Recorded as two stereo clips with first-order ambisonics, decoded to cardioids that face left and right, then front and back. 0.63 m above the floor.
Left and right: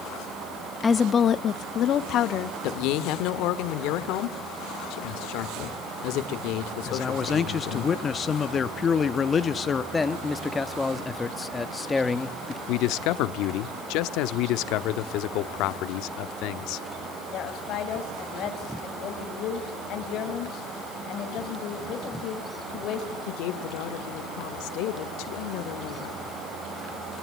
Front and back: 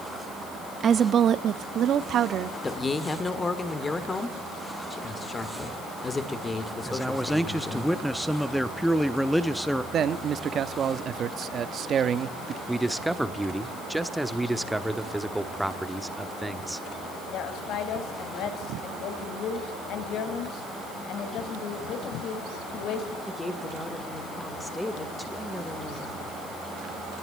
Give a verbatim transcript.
As a bullet with little powder. Don't ye have no organ when you're at home? She asked sharply, as if to gauge the social... As I was anxious to witness some of their purely religious... Er then, Mister Caswell's efforts at staring... We discover beauty just as we discover the physical properties of things. There are spiders and rats and golden blues and Germans, and it doesn't do a bit of use to waste... He gave the daughter of the promised David to another woman.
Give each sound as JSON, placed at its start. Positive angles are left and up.
{"t": 0.8, "sound": "a woman speaking", "azimuth_deg": 145, "distance_m": 0.7}
{"t": 2.6, "sound": "a man speaking", "azimuth_deg": 75, "distance_m": 2.0}
{"t": 6.8, "sound": "a man speaking", "azimuth_deg": 90, "distance_m": 0.8}
{"t": 9.9, "sound": "a man speaking", "azimuth_deg": 155, "distance_m": 1.0}
{"t": 12.7, "sound": "a man speaking", "azimuth_deg": 95, "distance_m": 1.0}
{"t": 17.3, "sound": "a woman speaking", "azimuth_deg": 40, "distance_m": 4.5}
{"t": 23.3, "sound": "a woman speaking", "azimuth_deg": 85, "distance_m": 2.5}